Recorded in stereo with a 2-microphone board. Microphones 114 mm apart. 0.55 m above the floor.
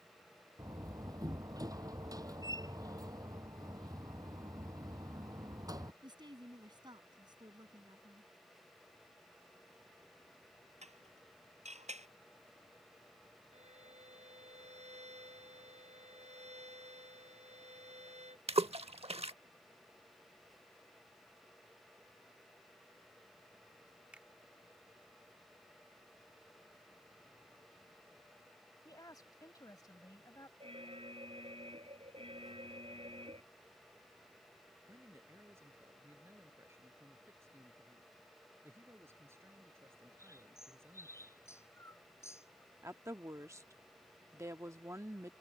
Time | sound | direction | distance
0.6 | a door slam | 35° right (ahead or behind) | ?
6.0 | a woman speaking | 40° right (ahead or behind) | ?
10.8 | dishes clattering | 85° right | ?
13.5 | a violin | 75° right (ahead or behind) | ?
18.5 | a splash | 65° right (ahead or behind) | ?
24.1 | a finger snap | 10° right (ahead or behind) | ?
28.9 | a woman speaking | 30° left (ahead or behind) | ?
30.6 | an alarm | 55° right (ahead or behind) | ?
34.9 | a man speaking | 20° right (ahead or behind) | ?
40.2 | a bird | 25° left (ahead or behind) | ?
42.8 | a woman speaking | 25° right (ahead or behind) | ?